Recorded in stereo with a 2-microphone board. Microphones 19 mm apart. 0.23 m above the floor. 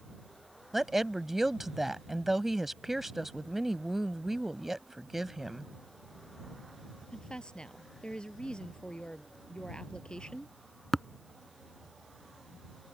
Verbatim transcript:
Let Edward yield to that, and though he has pierced us with many wounds, we will yet forgive him. Confess now. There is a reason for your your application.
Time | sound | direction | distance
0.7 | a woman speaking | 15° right (ahead or behind) | ?
7.1 | a woman speaking | 50° left (ahead or behind) | ?
10.9 | tapping | 20° left (ahead or behind) | ?